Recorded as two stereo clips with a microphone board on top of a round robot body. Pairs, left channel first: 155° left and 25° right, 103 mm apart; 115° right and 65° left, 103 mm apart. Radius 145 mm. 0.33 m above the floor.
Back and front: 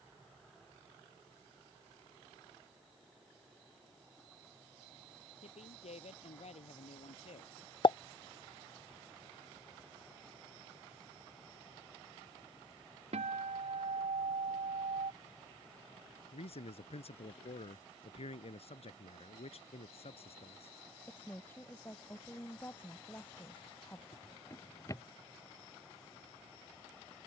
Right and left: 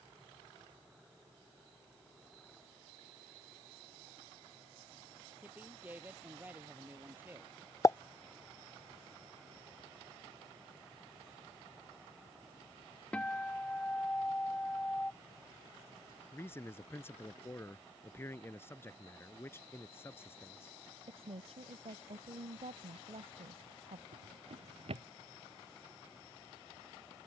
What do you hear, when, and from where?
5.4 s a woman speaking: 140° left
7.8 s a pop: 170° right
13.1 s a guitar: 35° right
16.3 s a man speaking: straight behind
21.1 s a woman speaking: 90° left
24.1 s a drawer: 95° left